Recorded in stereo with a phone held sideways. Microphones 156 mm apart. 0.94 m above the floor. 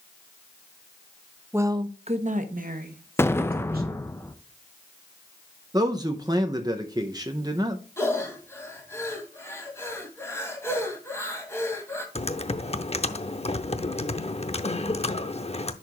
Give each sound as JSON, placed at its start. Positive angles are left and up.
{"t": 1.5, "sound": "a woman speaking", "side_deg": -15, "distance_m": 0.8}
{"t": 3.2, "sound": "an explosion", "side_deg": 15, "distance_m": 0.5}
{"t": 5.7, "sound": "a man speaking", "side_deg": -25, "distance_m": 0.6}
{"t": 8.0, "sound": "breathing", "side_deg": 15, "distance_m": 1.9}
{"t": 12.2, "sound": "typing on a keyboard", "side_deg": 40, "distance_m": 0.6}